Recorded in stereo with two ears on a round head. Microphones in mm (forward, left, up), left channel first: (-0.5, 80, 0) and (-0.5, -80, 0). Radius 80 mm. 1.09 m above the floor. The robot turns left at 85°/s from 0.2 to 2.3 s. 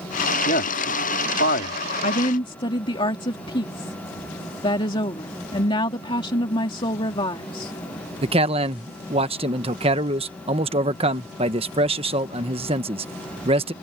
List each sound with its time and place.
0.5 s a man speaking: 35° left (ahead or behind); by 1.8 s 30° left (ahead or behind)
2.0 s a woman speaking: 50° left (ahead or behind); by 7.7 s 25° left (ahead or behind)
8.2 s a man speaking: 30° right (ahead or behind)